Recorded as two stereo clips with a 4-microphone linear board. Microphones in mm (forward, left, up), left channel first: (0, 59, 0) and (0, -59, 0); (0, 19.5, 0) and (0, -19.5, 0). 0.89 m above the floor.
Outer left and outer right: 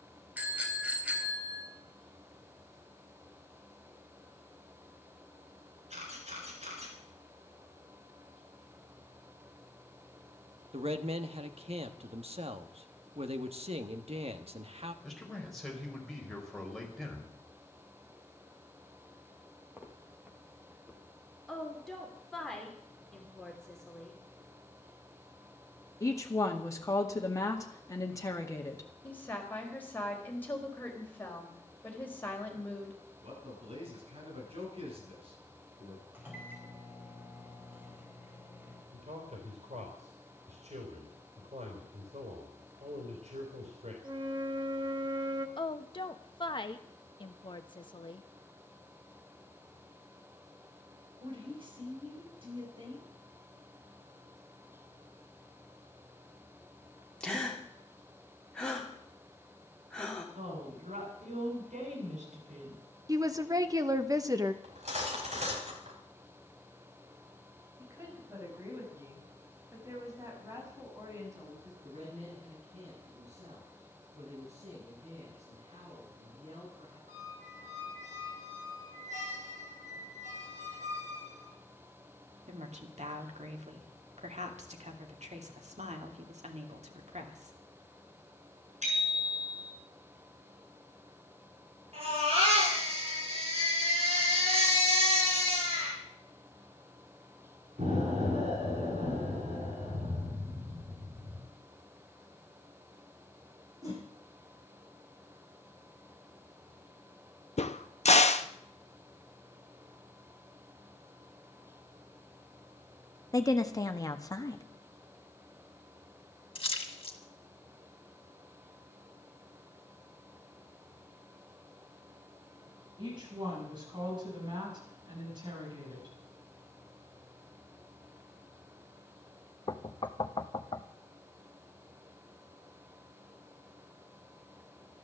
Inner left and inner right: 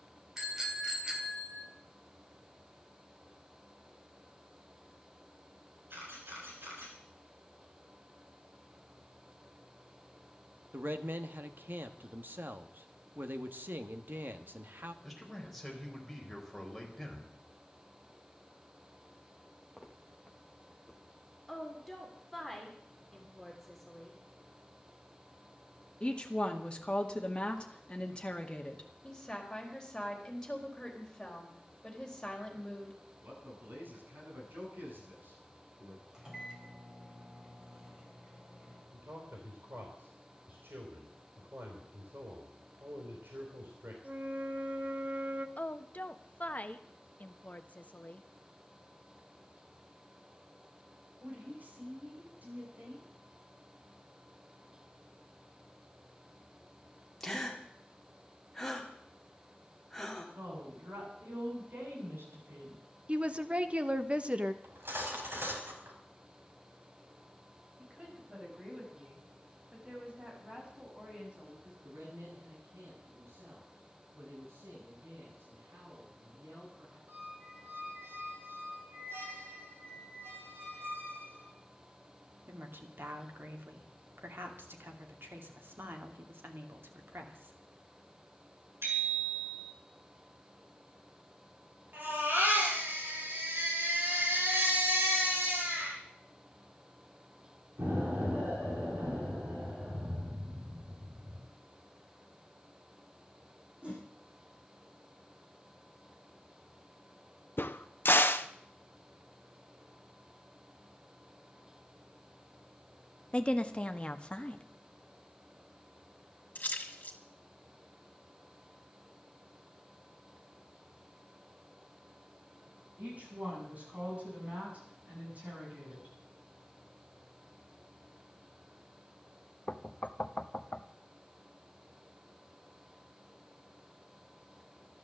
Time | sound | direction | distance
0.4 | a bicycle bell | 10° right (ahead or behind) | 3.5 m
5.9 | a camera shutter | 75° right (ahead or behind) | 6.5 m
10.7 | a man speaking | 60° right (ahead or behind) | 1.2 m
15.0 | a man speaking | 5° left (ahead or behind) | 4 m
19.8 | footsteps | 15° right (ahead or behind) | 3 m
21.5 | a woman speaking | 5° left (ahead or behind) | 3 m
26.0 | a woman speaking | 25° left (ahead or behind) | 2 m
29.0 | a woman speaking | 15° left (ahead or behind) | 4 m
33.2 | a man speaking | 60° right (ahead or behind) | 8 m
36.1 | a microwave | 15° right (ahead or behind) | 4.5 m
38.9 | a man speaking | 70° right (ahead or behind) | 4 m
44.0 | a flute | 40° right (ahead or behind) | 1.3 m
45.6 | a woman speaking | 40° left (ahead or behind) | 1.1 m
51.2 | a woman speaking | 45° right (ahead or behind) | 5.5 m
57.2 | a gasp | 10° left (ahead or behind) | 2.5 m
60.4 | a woman speaking | 85° right | 8 m
63.1 | a woman speaking | 30° right (ahead or behind) | 0.9 m
64.6 | cutlery clinking | 70° right (ahead or behind) | 4 m
67.8 | a woman speaking | 25° right (ahead or behind) | 7 m
71.8 | a man speaking | 75° right (ahead or behind) | 8.5 m
77.1 | a squeak | 85° right | 9.5 m
82.5 | a woman speaking | 75° right (ahead or behind) | 2.5 m
88.8 | a bicycle bell | 90° right | 8.5 m
91.9 | a baby crying | 55° right (ahead or behind) | 8 m
97.8 | an explosion | 90° right | 6.5 m
103.8 | a whoosh | 30° right (ahead or behind) | 9.5 m
107.6 | a crack | 65° left (ahead or behind) | 0.9 m
113.3 | a woman speaking | 30° left (ahead or behind) | 1.3 m
116.5 | a splash | 50° left (ahead or behind) | 2 m
123.0 | a woman speaking | 40° right (ahead or behind) | 8 m
129.7 | knocking | 40° left (ahead or behind) | 0.8 m